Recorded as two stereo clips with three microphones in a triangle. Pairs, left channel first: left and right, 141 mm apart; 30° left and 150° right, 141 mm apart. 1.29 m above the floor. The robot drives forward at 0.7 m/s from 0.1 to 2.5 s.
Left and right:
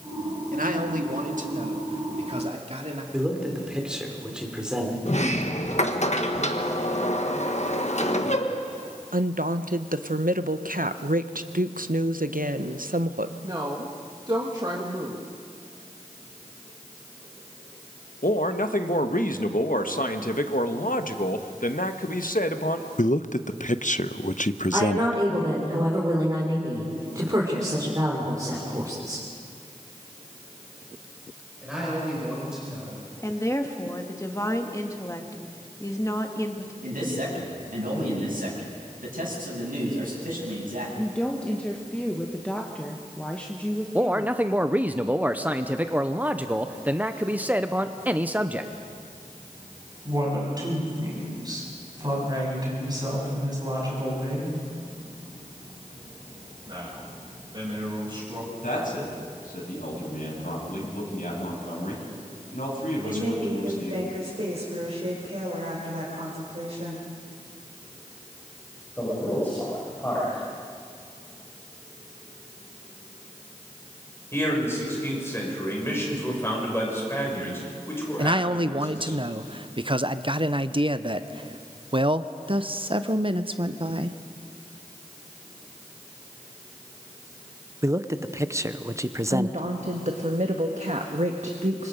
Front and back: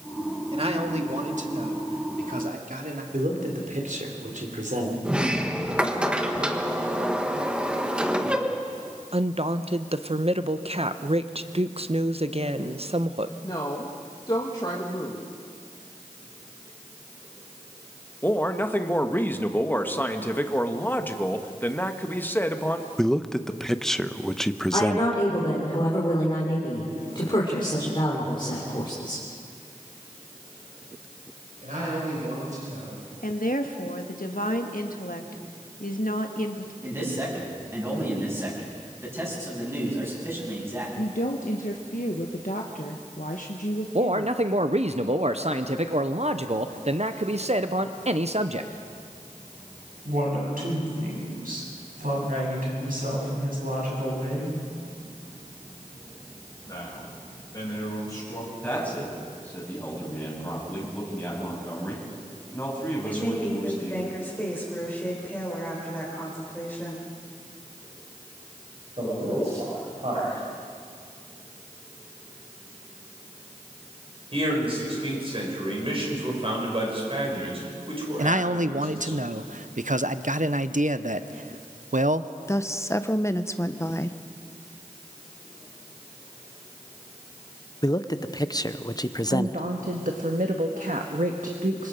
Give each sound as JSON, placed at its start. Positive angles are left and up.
{"t": 0.5, "sound": "a man speaking", "azimuth_deg": -100, "distance_m": 1.9}
{"t": 3.1, "sound": "a man speaking", "azimuth_deg": -175, "distance_m": 3.5}
{"t": 5.0, "sound": "a sliding door", "azimuth_deg": 130, "distance_m": 1.3}
{"t": 9.1, "sound": "a woman speaking", "azimuth_deg": -105, "distance_m": 0.8}
{"t": 13.4, "sound": "a woman speaking", "azimuth_deg": -30, "distance_m": 1.8}
{"t": 18.2, "sound": "a man speaking", "azimuth_deg": 105, "distance_m": 1.2}
{"t": 23.0, "sound": "a man speaking", "azimuth_deg": 115, "distance_m": 0.7}
{"t": 24.7, "sound": "a woman speaking", "azimuth_deg": -25, "distance_m": 3.5}
{"t": 31.6, "sound": "a man speaking", "azimuth_deg": -175, "distance_m": 5.5}
{"t": 33.2, "sound": "a woman speaking", "azimuth_deg": 25, "distance_m": 1.6}
{"t": 36.8, "sound": "a man speaking", "azimuth_deg": -75, "distance_m": 7.0}
{"t": 41.0, "sound": "a woman speaking", "azimuth_deg": 10, "distance_m": 1.3}
{"t": 44.0, "sound": "a man speaking", "azimuth_deg": -165, "distance_m": 0.6}
{"t": 50.0, "sound": "a woman speaking", "azimuth_deg": -150, "distance_m": 8.5}
{"t": 56.7, "sound": "a man speaking", "azimuth_deg": -35, "distance_m": 6.0}
{"t": 58.6, "sound": "a man speaking", "azimuth_deg": 110, "distance_m": 7.0}
{"t": 63.0, "sound": "a woman speaking", "azimuth_deg": -50, "distance_m": 4.5}
{"t": 69.0, "sound": "a man speaking", "azimuth_deg": 165, "distance_m": 7.0}
{"t": 74.3, "sound": "a man speaking", "azimuth_deg": 165, "distance_m": 6.5}
{"t": 78.2, "sound": "a man speaking", "azimuth_deg": -140, "distance_m": 0.6}
{"t": 82.5, "sound": "a woman speaking", "azimuth_deg": -40, "distance_m": 0.8}
{"t": 87.8, "sound": "a man speaking", "azimuth_deg": -25, "distance_m": 0.8}
{"t": 89.3, "sound": "a woman speaking", "azimuth_deg": -125, "distance_m": 1.3}